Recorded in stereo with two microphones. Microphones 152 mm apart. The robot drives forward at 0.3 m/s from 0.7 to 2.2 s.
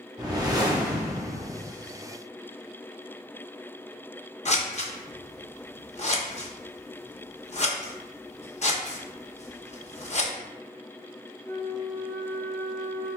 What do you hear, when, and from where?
0.2 s a whoosh: 25° right (ahead or behind), 0.9 m; by 1.5 s 20° right (ahead or behind), 1.0 m
4.5 s scissors: 45° left (ahead or behind), 0.5 m
11.4 s a flute: 35° left (ahead or behind), 1.6 m